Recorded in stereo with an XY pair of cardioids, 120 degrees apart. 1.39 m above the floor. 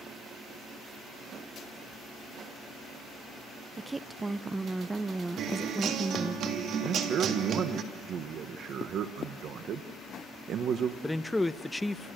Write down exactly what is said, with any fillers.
I kicked back on our gunwale as it went inward. That very one, Julia assured her, undaunted, and was a... But in truth, the chief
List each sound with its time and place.
3.8 s a woman speaking: 15° right, 0.6 m
5.4 s a guitar: 60° right, 3 m
6.8 s a man speaking: 55° right, 1.3 m
11.0 s a man speaking: 10° left, 0.7 m